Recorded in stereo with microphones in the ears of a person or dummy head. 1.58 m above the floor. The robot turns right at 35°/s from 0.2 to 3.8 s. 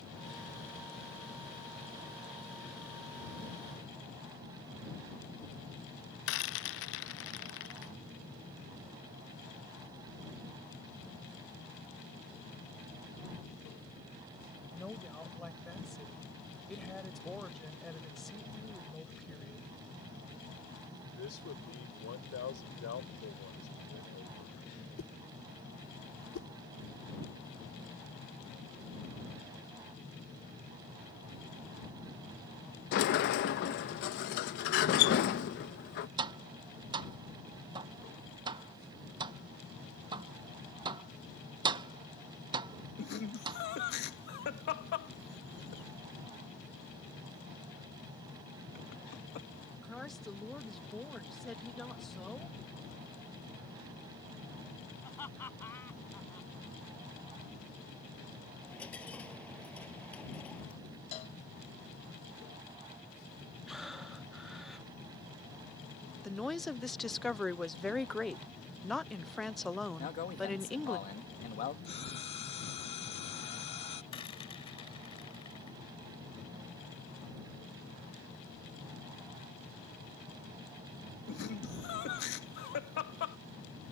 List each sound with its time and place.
6.3 s a rattle: 70° left (ahead or behind)
14.7 s a woman speaking: 5° left (ahead or behind)
21.1 s a man speaking: 80° left
25.0 s a whoosh: 75° left (ahead or behind)
32.9 s a sliding door: 50° left (ahead or behind)
36.2 s tapping: 25° right (ahead or behind)
43.0 s laughter: 55° left (ahead or behind)
49.8 s a woman speaking: 5° left (ahead or behind)
55.0 s laughter: 15° left (ahead or behind)
58.6 s a dropped coin: 10° left (ahead or behind)
61.1 s a cowbell: 35° left (ahead or behind)
63.7 s breathing: 5° right (ahead or behind)
66.2 s a woman speaking: 5° left (ahead or behind)
70.0 s a man speaking: 45° left (ahead or behind)
71.8 s a drill: 35° left (ahead or behind)
74.1 s a rattle: 30° left (ahead or behind)
81.3 s laughter: 60° left (ahead or behind)